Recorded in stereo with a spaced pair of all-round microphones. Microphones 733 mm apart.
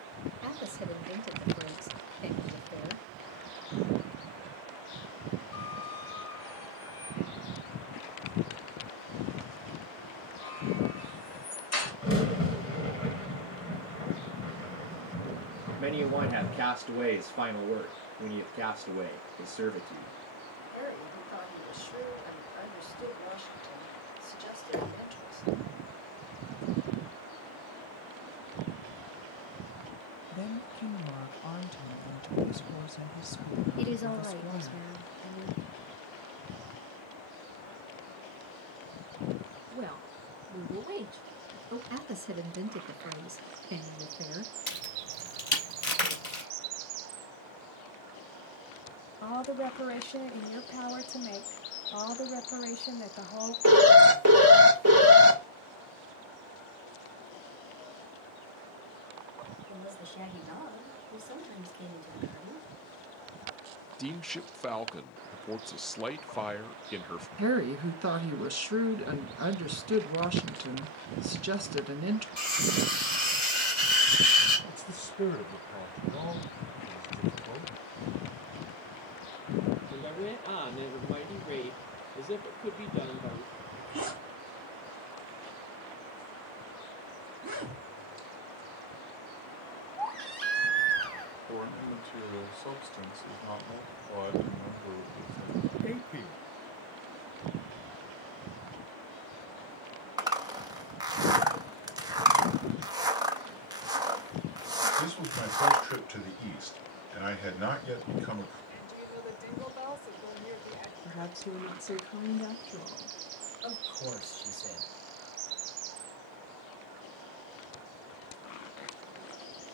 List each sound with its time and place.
0.4 s a woman speaking: 50° right (ahead or behind), 1.3 m
5.5 s a squeak: 60° left (ahead or behind), 1.9 m
12.0 s a crack: 20° left (ahead or behind), 3 m
15.8 s a man speaking: 15° right (ahead or behind), 1.6 m
20.7 s a woman speaking: 80° left, 4.5 m
24.7 s knocking: 15° left (ahead or behind), 1.9 m
30.3 s a woman speaking: 50° left (ahead or behind), 0.8 m
33.8 s a woman speaking: 55° left (ahead or behind), 1.2 m
39.7 s a woman speaking: 15° right (ahead or behind), 1.2 m
41.9 s a woman speaking: 15° right (ahead or behind), 1.2 m
44.7 s a crack: 70° left (ahead or behind), 4 m
49.2 s a woman speaking: 40° left (ahead or behind), 1.2 m
53.6 s an alarm: 20° right (ahead or behind), 2.5 m
59.7 s a woman speaking: 20° right (ahead or behind), 2.5 m
64.0 s a man speaking: centre (ahead or behind), 0.6 m
67.4 s a woman speaking: 20° right (ahead or behind), 1.0 m
72.4 s cutlery clinking: 75° left (ahead or behind), 3 m
74.7 s a man speaking: 35° left (ahead or behind), 0.9 m
79.9 s a woman speaking: 10° left (ahead or behind), 1.7 m
83.5 s a zipper: 30° right (ahead or behind), 2 m
90.0 s a baby crying: 30° right (ahead or behind), 2 m
91.5 s a man speaking: 70° left (ahead or behind), 2.0 m
95.8 s a man speaking: 10° left (ahead or behind), 0.7 m
100.2 s a zipper: 5° right (ahead or behind), 0.6 m
105.0 s a man speaking: 80° left, 5 m
108.7 s a woman speaking: 75° left (ahead or behind), 1.4 m
111.0 s a woman speaking: 75° left (ahead or behind), 1.4 m
113.6 s a man speaking: 75° left (ahead or behind), 5 m